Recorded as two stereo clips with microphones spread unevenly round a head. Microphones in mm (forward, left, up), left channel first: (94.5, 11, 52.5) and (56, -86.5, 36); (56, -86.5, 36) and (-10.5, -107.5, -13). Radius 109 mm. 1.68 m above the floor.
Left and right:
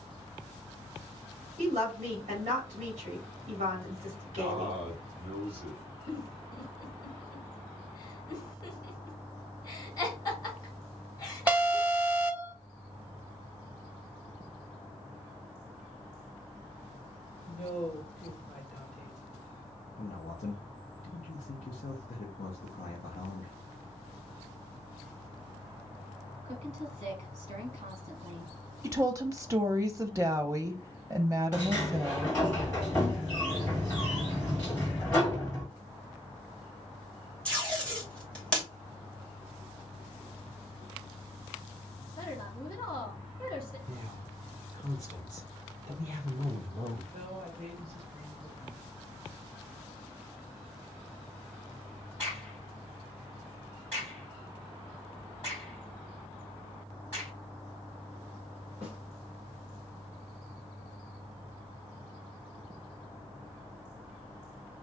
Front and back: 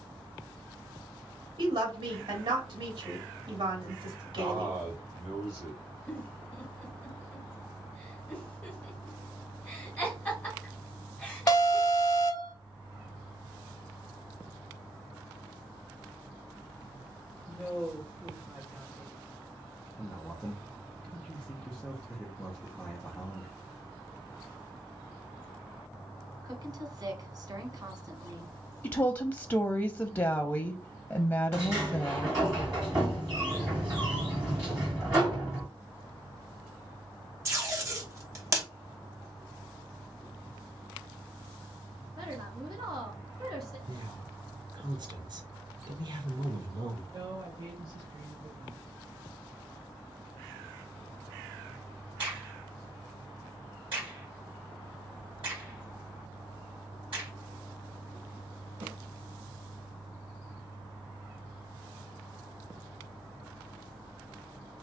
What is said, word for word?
He loved me and not Dmitri, Ivan insisted gaily. Ah, knows it. No, replied Dante. No, Watson. Don't you think yourself that it was the cry of a hound? Cook until thick, stirring constantly. He told him stories of Dowie and Mademoiselle. Better not move at all. Better sit. Now, Constance, can we have a moment alone? No, I paid Missus Green with me.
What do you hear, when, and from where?
1.6 s a woman speaking: 160° right, 2 m
4.3 s a man speaking: 170° left, 2 m
6.1 s a giggle: 40° left, 1.3 m
11.5 s an alarm: 45° right, 0.6 m
17.4 s a woman speaking: 115° left, 1.4 m
20.0 s a man speaking: 95° left, 0.8 m
26.4 s a woman speaking: 145° right, 1.9 m
28.8 s a woman speaking: 45° right, 0.6 m
31.5 s a sliding door: 110° left, 1.7 m
37.5 s tape being pulled: 95° left, 0.9 m
42.2 s a woman speaking: 140° left, 0.7 m
43.9 s a woman speaking: 140° right, 2 m
47.1 s a woman speaking: 175° right, 3 m
52.2 s a crack: 165° left, 2.5 m
58.8 s a snare drum: 160° left, 1.5 m